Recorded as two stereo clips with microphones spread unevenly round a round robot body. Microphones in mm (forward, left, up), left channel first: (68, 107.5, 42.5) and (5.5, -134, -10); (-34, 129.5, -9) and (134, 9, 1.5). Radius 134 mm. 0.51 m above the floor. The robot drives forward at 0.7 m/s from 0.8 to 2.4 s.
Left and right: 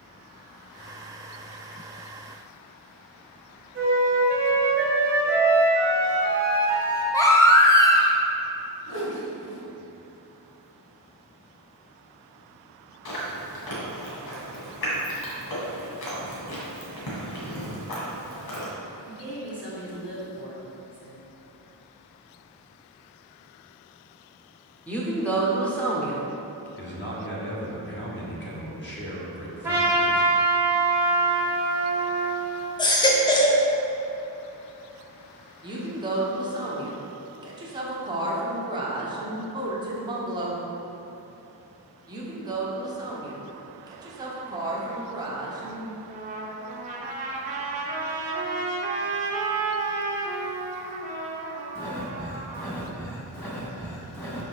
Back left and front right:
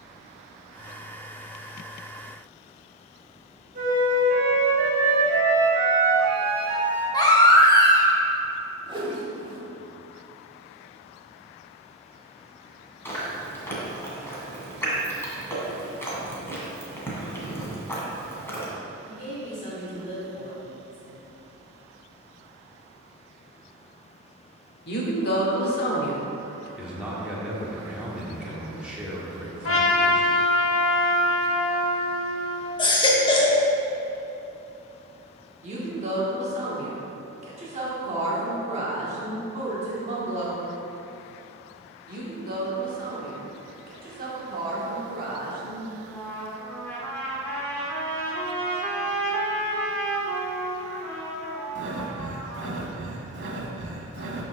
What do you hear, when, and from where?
3.8 s a flute: 80° right, 2 m
7.1 s a baby crying: 165° left, 0.7 m
8.9 s a whoosh: 30° left, 1.5 m
13.1 s chewing: 65° left, 2 m
19.1 s a woman speaking: 175° right, 1.7 m
24.9 s a woman speaking: 170° left, 1.0 m
26.8 s a man speaking: 50° left, 1.5 m
29.6 s a trumpet: straight behind, 1.0 m
32.8 s a baby crying: 155° left, 0.6 m
35.6 s a woman speaking: 70° right, 1.2 m
42.1 s a woman speaking: 55° right, 1.4 m
46.0 s a trumpet: 135° right, 0.8 m
51.8 s breathing: 5° right, 1.1 m